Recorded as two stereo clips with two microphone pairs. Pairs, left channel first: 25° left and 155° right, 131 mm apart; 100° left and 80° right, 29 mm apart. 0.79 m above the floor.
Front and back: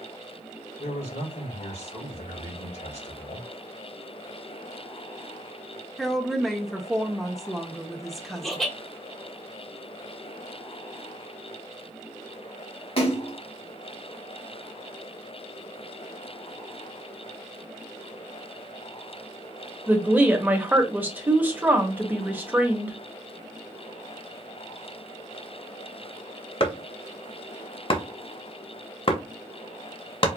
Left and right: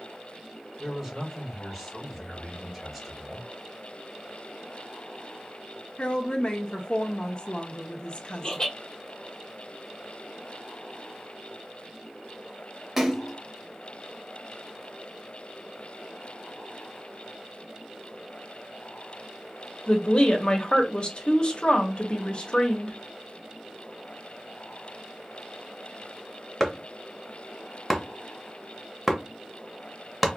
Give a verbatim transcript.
There was nothing here so very detestable. Harold remained for four months longer with his cousin. The glee at my heart was too strong to be restrained.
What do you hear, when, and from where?
0.8 s a man speaking: straight ahead, 3 m
6.0 s a woman speaking: 115° left, 0.6 m
8.4 s laughter: 110° left, 0.8 m
13.0 s a splash: 5° right, 0.9 m
19.9 s a woman speaking: 135° left, 0.8 m
26.6 s chopping: 5° left, 0.7 m